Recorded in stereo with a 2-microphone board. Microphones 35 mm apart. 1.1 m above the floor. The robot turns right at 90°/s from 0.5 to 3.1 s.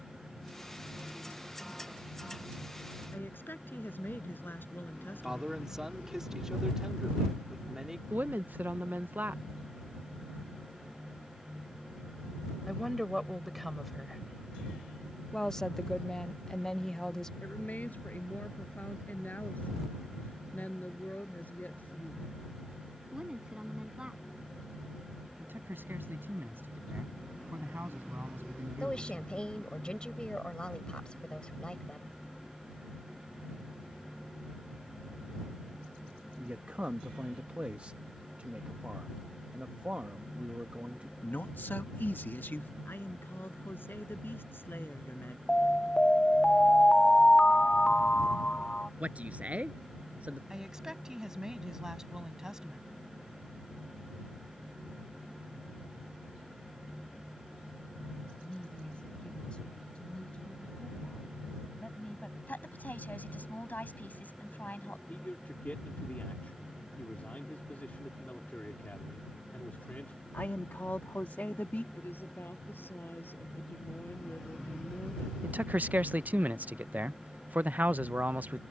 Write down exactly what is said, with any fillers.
I expect he has made his last will and testament. Father and son kissed each other tenderly, with many... Women sit on the men's lap. I wonder what will become of her. Well, said the good man, and then he held his... It remains for a more profound analysis than the world has yet seen. Women sit on the men's lap. It took her scarcely two minutes to get there, for the houses were almost within view. There was champagne, or ginger beer, or lollipops for those who liked them. We had come to find a place to make a farm, and a farm we were going to... Not so easy as you... I am called Jose the Beast Slayer, Your Majesty. What do you say? Said the... I expect he has made his last will and testament. Let me but cut the potatoes into small diced pieces and fry in hot... Eager to get into the action, he resigned his position at the military academy and was transferred... I am called Jose the Beast. It is about the size of the Des Moines River. It took her scarcely two minutes to get there, for the houses were almost with...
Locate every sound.
3.1 s a woman speaking: 70° left (ahead or behind)
5.2 s a man speaking: 10° right (ahead or behind)
8.1 s a woman speaking: 60° right (ahead or behind)
12.7 s a woman speaking: centre (ahead or behind)
15.3 s a woman speaking: 15° left (ahead or behind)
17.4 s a woman speaking: 50° left (ahead or behind)
23.1 s a woman speaking: 25° right (ahead or behind)
25.4 s a man speaking: 75° right (ahead or behind)
28.8 s a woman speaking: 25° left (ahead or behind)
36.4 s a man speaking: 40° right (ahead or behind)
41.2 s a man speaking: 70° left (ahead or behind)
42.9 s a man speaking: 80° left
45.5 s an alarm: 30° left (ahead or behind)
49.0 s a man speaking: 40° right (ahead or behind)
50.5 s a woman speaking: 15° right (ahead or behind)
58.4 s a woman speaking: 30° left (ahead or behind)
62.5 s a woman speaking: 55° left (ahead or behind)
65.1 s a man speaking: 55° left (ahead or behind)
70.3 s a man speaking: 70° left (ahead or behind)
71.9 s a woman speaking: 90° left
75.4 s a man speaking: 55° right (ahead or behind)